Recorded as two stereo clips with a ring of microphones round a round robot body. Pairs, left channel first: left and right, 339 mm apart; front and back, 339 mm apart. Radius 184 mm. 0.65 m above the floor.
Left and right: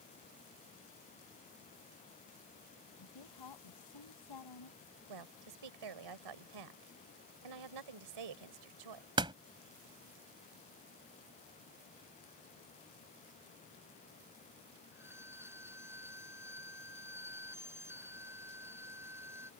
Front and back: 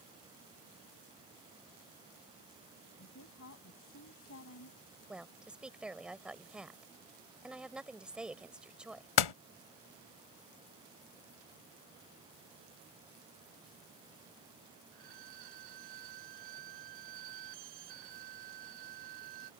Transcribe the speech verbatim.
You hot and sun flat on it? Well, to speak fairly, I thought you tapped. And I have nothing to say against your choice.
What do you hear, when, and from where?
3.0 s a woman speaking: 55° left
5.1 s a woman speaking: 90° right
9.2 s a door slam: 10° right
14.9 s a violin: 170° right